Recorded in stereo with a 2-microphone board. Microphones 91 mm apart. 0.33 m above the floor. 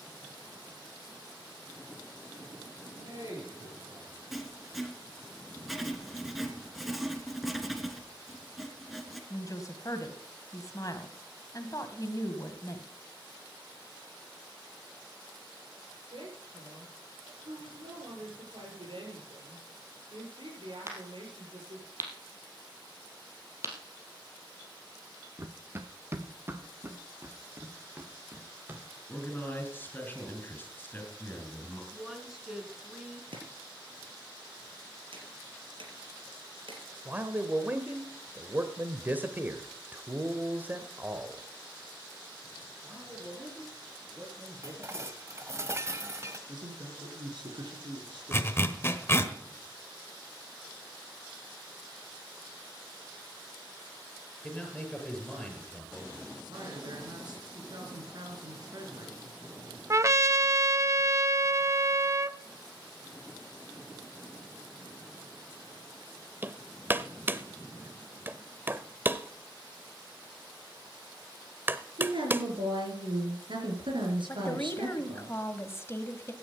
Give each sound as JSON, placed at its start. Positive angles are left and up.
{"t": 2.9, "sound": "a man speaking", "side_deg": -45, "distance_m": 8.5}
{"t": 4.3, "sound": "writing", "side_deg": 0, "distance_m": 1.7}
{"t": 9.3, "sound": "a woman speaking", "side_deg": 40, "distance_m": 2.0}
{"t": 16.1, "sound": "a woman speaking", "side_deg": -75, "distance_m": 6.5}
{"t": 20.9, "sound": "a crack", "side_deg": -30, "distance_m": 3.0}
{"t": 25.4, "sound": "running footsteps", "side_deg": -30, "distance_m": 1.4}
{"t": 29.1, "sound": "a man speaking", "side_deg": 20, "distance_m": 4.5}
{"t": 31.9, "sound": "a woman speaking", "side_deg": -5, "distance_m": 3.5}
{"t": 33.3, "sound": "chopping", "side_deg": -85, "distance_m": 4.0}
{"t": 37.0, "sound": "a man speaking", "side_deg": -20, "distance_m": 1.2}
{"t": 42.8, "sound": "a man speaking", "side_deg": -10, "distance_m": 5.5}
{"t": 44.6, "sound": "dishes clattering", "side_deg": -35, "distance_m": 1.2}
{"t": 46.5, "sound": "a man speaking", "side_deg": -60, "distance_m": 5.0}
{"t": 48.3, "sound": "a zipper", "side_deg": 30, "distance_m": 1.2}
{"t": 54.4, "sound": "a man speaking", "side_deg": 5, "distance_m": 7.0}
{"t": 56.4, "sound": "a man speaking", "side_deg": -55, "distance_m": 4.5}
{"t": 59.9, "sound": "a trumpet", "side_deg": -35, "distance_m": 0.6}
{"t": 66.4, "sound": "hammering", "side_deg": -25, "distance_m": 0.8}
{"t": 72.0, "sound": "a woman speaking", "side_deg": -70, "distance_m": 5.0}
{"t": 74.3, "sound": "a woman speaking", "side_deg": 30, "distance_m": 1.5}